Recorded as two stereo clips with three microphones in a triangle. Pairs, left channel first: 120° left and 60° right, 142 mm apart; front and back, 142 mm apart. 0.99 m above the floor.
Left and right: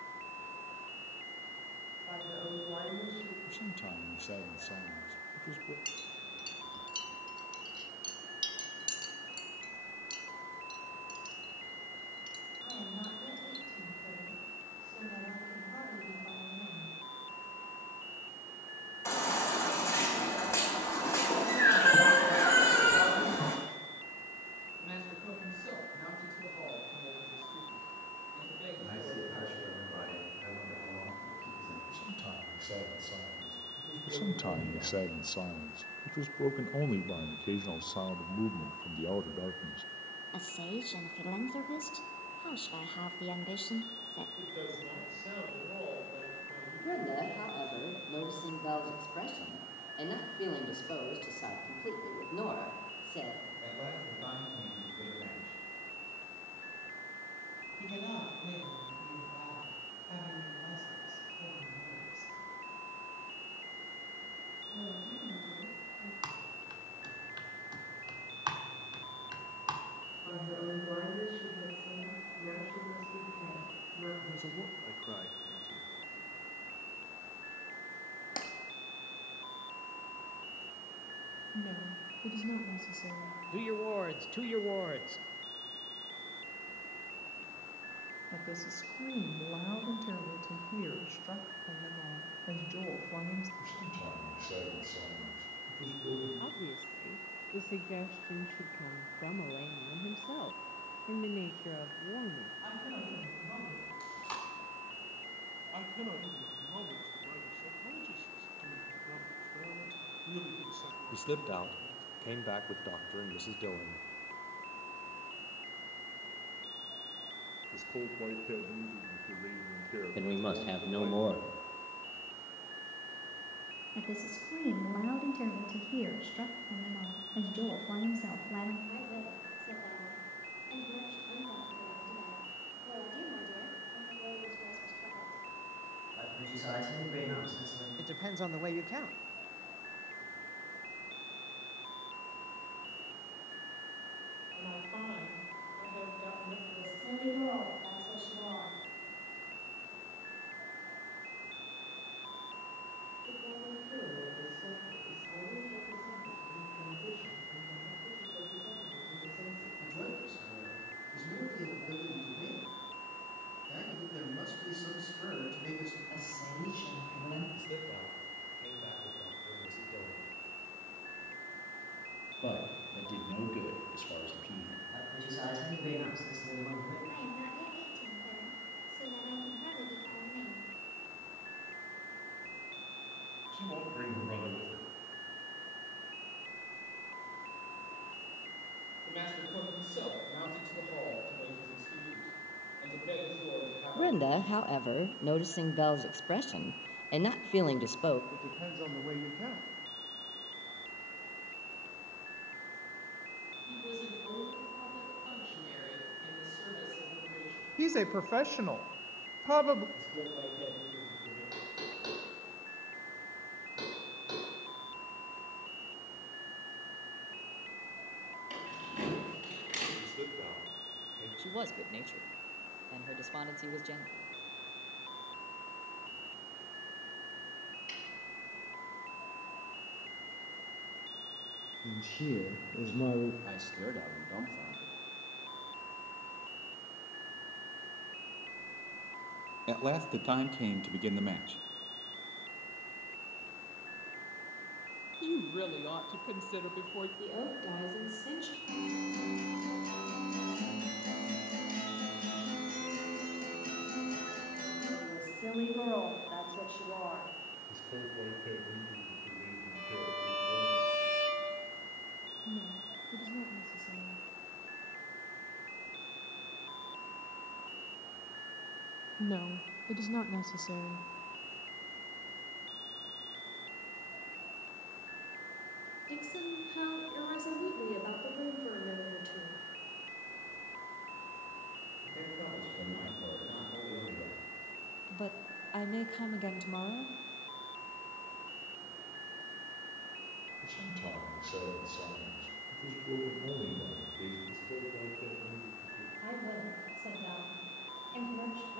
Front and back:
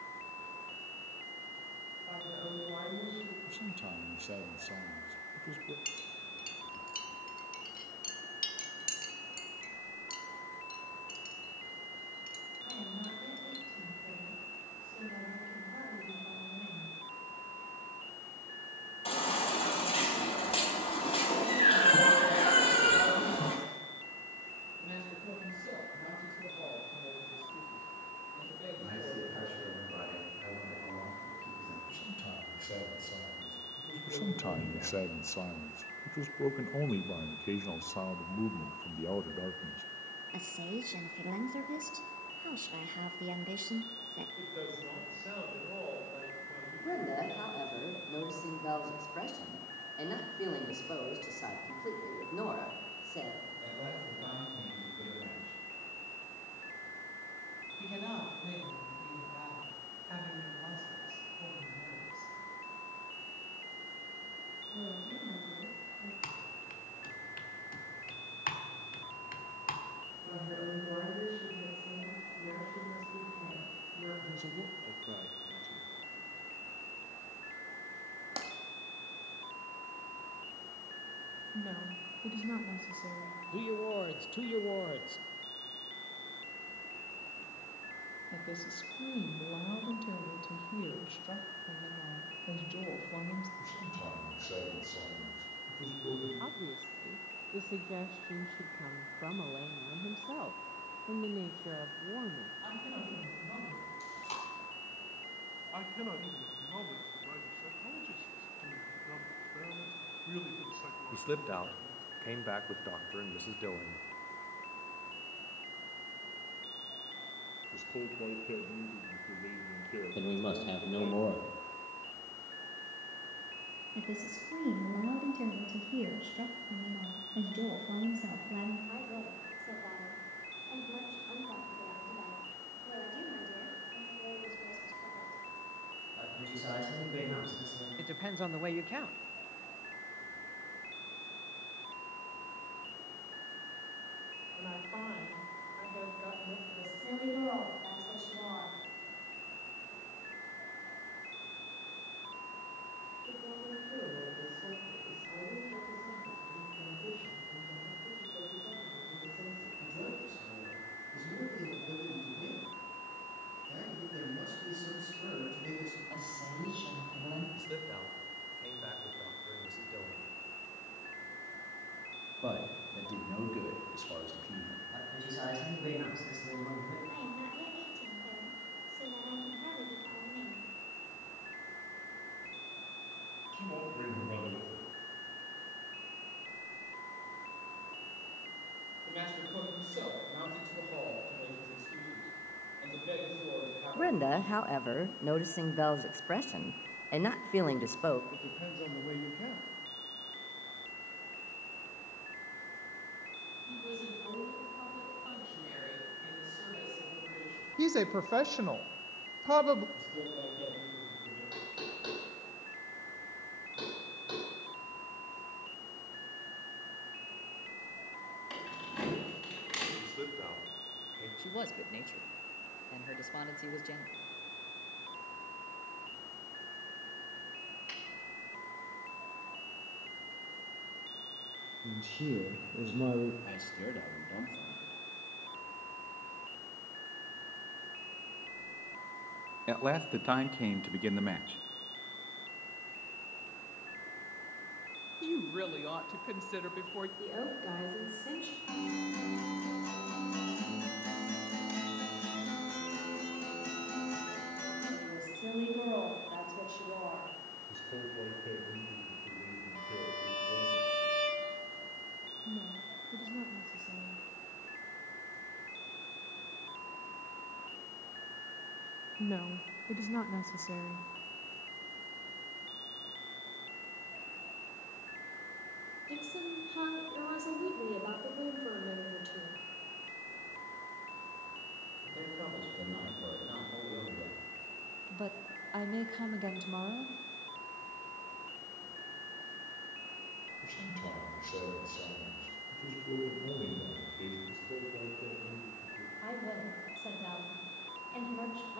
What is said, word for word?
Sometimes sad sounds. It was good. I am not yet eighteen, Freddy, so that I can hardly be following. Master Cook himself mounted to the hall to hold his speakers, and to beg I see a pressure everybody. I want to call him to keep his interest. Sometimes sad sounds. For some time he sat in silence, which was broken only by an occasional sound of movement from the outer darkness. A sage and a philanthropist? How should I have the ambition? Said it does not sound at all like my... Brenda, however, noticing Belle's expression, and not feeling disposed to side completely with Nora, said, at last the time came for the big match. We cannot win the field of battle, having been buzzers over years. What are you going to do? On her own blindness she had seen, now she must repair. Not There's a look, I cried, panting. No, it is not necessary. Do your wards, to your wards. At this a scream, loud and terrible to hear, struck from them all, as Joel flung himself. Sometimes said in silence. It was broken. Obviously, the suggestion should come from Elena himself, in the nature of warning. I cannot even acknowledge. I cannot even acknowledge the rising psychologists. I mean, the dumb experiment really did a psychological. He slipped out, came back with Doctor and Missus Dillon. His cold white head moving with the radiant hair. Then we must have no more. At this a scream, loud and terrible to hear, struck from them all, as Joel flung himself flat on. Quite ready, said Violet, and much uncomfortable and delighted. What about you, my dear? Uncle William's voice was troubled. Uh, Mistress Ireton, great nonsense. Uh... It depends on the way you count. And I find I have gotten it for a silly girl. That's what you are. The golden pyramid of this structure is always represented in transition from that which is representative to the senses. The drugist, however, is merely an ability to win. Aggie, there must be some spur to make us... A sage and a philanthropist. He slipped out, came back with Doctor and Missus Dillon. But that did no good as far as defeating him. Uh, Mistress Ireton, great nonsense. There is one quick. I am not yet eighteen, Claire, so that I can hardly be called a name. She won't bring her brother with her. The Master Cook himself mounted to the hall to make his excuses, and to beg his lord to have... Brenda, however, noticing Belle's expression, and not feeling disposed... It depends on the way you count. He was an old public functionary in the service of the British. He's a professional. Probably... Still quite dead, he couldn't forget. She slipped out. She was good-natured, and her despondency was genuine. And here is my... I stared at him dumbfounded. At last the time came to begin the match. You really ought to consider before... The oak dies in centuries. You're a silly girl, that's what you are. His cold white head moving with the radiant hair. No, it is not necessary. No, it is not necessary. Dixon had irresolutely about the room for a minute or two. Their troubles for the night were not wholly over yet. But I may come again tomorrow? For some time he sat in silence, which was broken only by occasional cold white head moving. I will, said Belle, and marched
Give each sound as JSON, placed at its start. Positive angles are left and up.
{"t": 2.1, "sound": "a woman speaking", "azimuth_deg": -135, "distance_m": 6.5}
{"t": 3.5, "sound": "a man speaking", "azimuth_deg": 150, "distance_m": 0.8}
{"t": 5.8, "sound": "a clink", "azimuth_deg": 0, "distance_m": 1.2}
{"t": 12.6, "sound": "a woman speaking", "azimuth_deg": 180, "distance_m": 5.5}
{"t": 19.1, "sound": "a baby crying", "azimuth_deg": 50, "distance_m": 4.0}
{"t": 24.8, "sound": "a man speaking", "azimuth_deg": -155, "distance_m": 7.5}
{"t": 28.8, "sound": "a man speaking", "azimuth_deg": -120, "distance_m": 9.5}
{"t": 31.9, "sound": "a man speaking", "azimuth_deg": 0, "distance_m": 4.0}
{"t": 34.1, "sound": "a man speaking", "azimuth_deg": 65, "distance_m": 0.5}
{"t": 40.3, "sound": "a woman speaking", "azimuth_deg": 170, "distance_m": 0.9}
{"t": 44.4, "sound": "a woman speaking", "azimuth_deg": -105, "distance_m": 4.5}
{"t": 46.8, "sound": "a woman speaking", "azimuth_deg": 65, "distance_m": 3.0}
{"t": 53.6, "sound": "a man speaking", "azimuth_deg": -135, "distance_m": 5.5}
{"t": 57.8, "sound": "a woman speaking", "azimuth_deg": 85, "distance_m": 5.5}
{"t": 64.7, "sound": "a woman speaking", "azimuth_deg": -115, "distance_m": 7.0}
{"t": 66.2, "sound": "typing on a keyboard", "azimuth_deg": 0, "distance_m": 1.4}
{"t": 70.2, "sound": "a woman speaking", "azimuth_deg": -160, "distance_m": 8.5}
{"t": 74.2, "sound": "a man speaking", "azimuth_deg": -170, "distance_m": 1.2}
{"t": 78.4, "sound": "tapping", "azimuth_deg": 135, "distance_m": 1.6}
{"t": 81.5, "sound": "a woman speaking", "azimuth_deg": 100, "distance_m": 1.2}
{"t": 83.5, "sound": "a man speaking", "azimuth_deg": 40, "distance_m": 0.8}
{"t": 88.3, "sound": "a woman speaking", "azimuth_deg": 50, "distance_m": 1.3}
{"t": 93.6, "sound": "a man speaking", "azimuth_deg": -70, "distance_m": 4.0}
{"t": 96.4, "sound": "a woman speaking", "azimuth_deg": 125, "distance_m": 0.5}
{"t": 102.6, "sound": "a man speaking", "azimuth_deg": -130, "distance_m": 5.5}
{"t": 104.0, "sound": "chewing", "azimuth_deg": 35, "distance_m": 3.5}
{"t": 105.7, "sound": "a man speaking", "azimuth_deg": -100, "distance_m": 1.4}
{"t": 111.1, "sound": "a man speaking", "azimuth_deg": 75, "distance_m": 0.8}
{"t": 117.7, "sound": "a man speaking", "azimuth_deg": 0, "distance_m": 1.3}
{"t": 120.2, "sound": "a man speaking", "azimuth_deg": 40, "distance_m": 0.8}
{"t": 124.0, "sound": "a woman speaking", "azimuth_deg": -160, "distance_m": 1.4}
{"t": 128.9, "sound": "a woman speaking", "azimuth_deg": 110, "distance_m": 3.5}
{"t": 132.8, "sound": "a woman speaking", "azimuth_deg": -10, "distance_m": 3.5}
{"t": 136.2, "sound": "a man speaking", "azimuth_deg": -135, "distance_m": 7.5}
{"t": 138.0, "sound": "a woman speaking", "azimuth_deg": -105, "distance_m": 0.5}
{"t": 144.6, "sound": "a woman speaking", "azimuth_deg": -105, "distance_m": 4.0}
{"t": 146.7, "sound": "a woman speaking", "azimuth_deg": -110, "distance_m": 7.5}
{"t": 153.3, "sound": "a woman speaking", "azimuth_deg": -120, "distance_m": 4.5}
{"t": 159.8, "sound": "a man speaking", "azimuth_deg": -155, "distance_m": 6.5}
{"t": 166.1, "sound": "a woman speaking", "azimuth_deg": 125, "distance_m": 4.5}
{"t": 167.5, "sound": "a man speaking", "azimuth_deg": 95, "distance_m": 3.0}
{"t": 172.4, "sound": "a man speaking", "azimuth_deg": 115, "distance_m": 2.5}
{"t": 174.9, "sound": "a man speaking", "azimuth_deg": -120, "distance_m": 6.0}
{"t": 177.1, "sound": "a woman speaking", "azimuth_deg": 145, "distance_m": 3.5}
{"t": 183.5, "sound": "a man speaking", "azimuth_deg": -155, "distance_m": 5.5}
{"t": 189.1, "sound": "a man speaking", "azimuth_deg": 150, "distance_m": 4.0}
{"t": 193.9, "sound": "a woman speaking", "azimuth_deg": 75, "distance_m": 0.5}
{"t": 198.3, "sound": "a woman speaking", "azimuth_deg": 0, "distance_m": 1.3}
{"t": 203.7, "sound": "a woman speaking", "azimuth_deg": -105, "distance_m": 9.0}
{"t": 207.8, "sound": "a woman speaking", "azimuth_deg": -125, "distance_m": 0.5}
{"t": 209.9, "sound": "a man speaking", "azimuth_deg": -135, "distance_m": 9.0}
{"t": 211.5, "sound": "knocking", "azimuth_deg": -125, "distance_m": 5.5}
{"t": 218.5, "sound": "keys jangling", "azimuth_deg": -90, "distance_m": 6.0}
{"t": 220.0, "sound": "a man speaking", "azimuth_deg": -95, "distance_m": 3.0}
{"t": 221.4, "sound": "a man speaking", "azimuth_deg": -15, "distance_m": 0.8}
{"t": 227.9, "sound": "a snare drum", "azimuth_deg": 100, "distance_m": 5.0}
{"t": 231.8, "sound": "a man speaking", "azimuth_deg": 145, "distance_m": 0.9}
{"t": 233.4, "sound": "a man speaking", "azimuth_deg": 0, "distance_m": 1.4}
{"t": 239.7, "sound": "a man speaking", "azimuth_deg": -100, "distance_m": 0.6}
{"t": 245.2, "sound": "a woman speaking", "azimuth_deg": 90, "distance_m": 1.0}
{"t": 247.2, "sound": "a woman speaking", "azimuth_deg": 75, "distance_m": 3.0}
{"t": 248.7, "sound": "a guitar", "azimuth_deg": -80, "distance_m": 5.0}
{"t": 255.0, "sound": "a woman speaking", "azimuth_deg": -160, "distance_m": 2.5}
{"t": 257.7, "sound": "a man speaking", "azimuth_deg": -45, "distance_m": 3.5}
{"t": 259.8, "sound": "a violin", "azimuth_deg": -25, "distance_m": 3.0}
{"t": 262.4, "sound": "a woman speaking", "azimuth_deg": 125, "distance_m": 1.2}
{"t": 269.2, "sound": "a woman speaking", "azimuth_deg": 70, "distance_m": 0.5}
{"t": 276.1, "sound": "a woman speaking", "azimuth_deg": 135, "distance_m": 2.5}
{"t": 282.0, "sound": "a man speaking", "azimuth_deg": 125, "distance_m": 4.0}
{"t": 285.1, "sound": "a woman speaking", "azimuth_deg": 145, "distance_m": 1.0}
{"t": 290.6, "sound": "a man speaking", "azimuth_deg": -5, "distance_m": 4.5}
{"t": 294.5, "sound": "a man speaking", "azimuth_deg": 130, "distance_m": 3.5}
{"t": 296.2, "sound": "a woman speaking", "azimuth_deg": -90, "distance_m": 5.5}